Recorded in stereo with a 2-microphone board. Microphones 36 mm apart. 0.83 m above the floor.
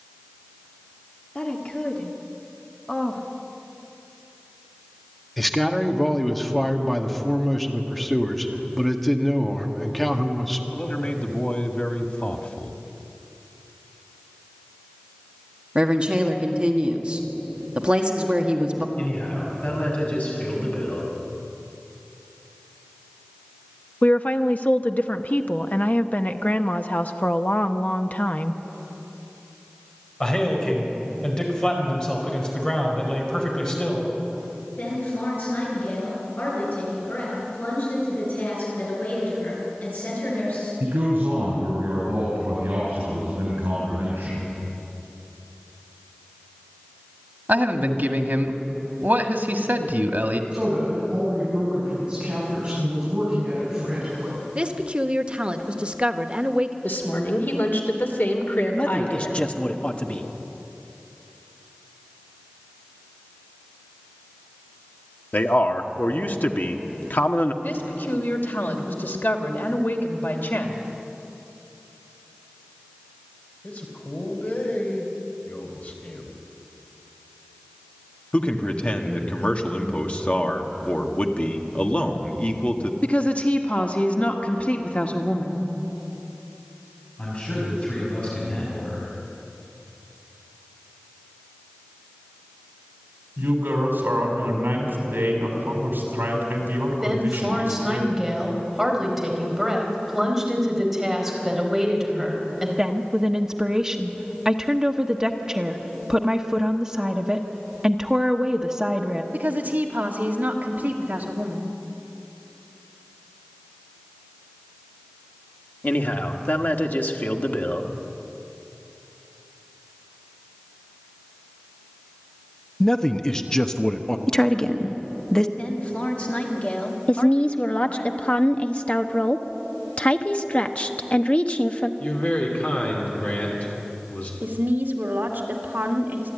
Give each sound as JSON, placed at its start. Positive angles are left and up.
{"t": 1.4, "sound": "a woman speaking", "side_deg": 35, "distance_m": 2.5}
{"t": 5.4, "sound": "a man speaking", "side_deg": 5, "distance_m": 1.7}
{"t": 10.7, "sound": "a man speaking", "side_deg": 40, "distance_m": 1.9}
{"t": 15.8, "sound": "a woman speaking", "side_deg": -30, "distance_m": 1.8}
{"t": 18.9, "sound": "a man speaking", "side_deg": 45, "distance_m": 6.5}
{"t": 24.0, "sound": "a woman speaking", "side_deg": 50, "distance_m": 0.7}
{"t": 30.2, "sound": "a man speaking", "side_deg": 25, "distance_m": 5.0}
{"t": 34.8, "sound": "a woman speaking", "side_deg": 55, "distance_m": 10.0}
{"t": 40.8, "sound": "a man speaking", "side_deg": -80, "distance_m": 6.0}
{"t": 47.5, "sound": "a man speaking", "side_deg": -55, "distance_m": 1.8}
{"t": 50.5, "sound": "a woman speaking", "side_deg": -30, "distance_m": 7.5}
{"t": 54.5, "sound": "a woman speaking", "side_deg": -30, "distance_m": 1.3}
{"t": 56.8, "sound": "a woman speaking", "side_deg": 70, "distance_m": 3.0}
{"t": 58.7, "sound": "a man speaking", "side_deg": 35, "distance_m": 1.3}
{"t": 65.3, "sound": "a man speaking", "side_deg": 60, "distance_m": 1.4}
{"t": 67.6, "sound": "a woman speaking", "side_deg": 80, "distance_m": 2.5}
{"t": 73.6, "sound": "a man speaking", "side_deg": 50, "distance_m": 4.0}
{"t": 78.3, "sound": "a man speaking", "side_deg": 40, "distance_m": 1.7}
{"t": 83.0, "sound": "a woman speaking", "side_deg": 40, "distance_m": 1.5}
{"t": 87.2, "sound": "a man speaking", "side_deg": 35, "distance_m": 5.5}
{"t": 93.4, "sound": "a woman speaking", "side_deg": -75, "distance_m": 5.0}
{"t": 97.0, "sound": "a woman speaking", "side_deg": -10, "distance_m": 4.5}
{"t": 102.8, "sound": "a woman speaking", "side_deg": -15, "distance_m": 1.0}
{"t": 109.3, "sound": "a woman speaking", "side_deg": -55, "distance_m": 2.0}
{"t": 115.8, "sound": "a man speaking", "side_deg": 60, "distance_m": 1.5}
{"t": 122.8, "sound": "a man speaking", "side_deg": 20, "distance_m": 0.9}
{"t": 124.3, "sound": "a woman speaking", "side_deg": 20, "distance_m": 1.1}
{"t": 125.6, "sound": "a woman speaking", "side_deg": 40, "distance_m": 2.0}
{"t": 127.1, "sound": "a woman speaking", "side_deg": 40, "distance_m": 1.1}
{"t": 132.0, "sound": "a man speaking", "side_deg": 50, "distance_m": 3.0}
{"t": 134.4, "sound": "a woman speaking", "side_deg": -70, "distance_m": 2.0}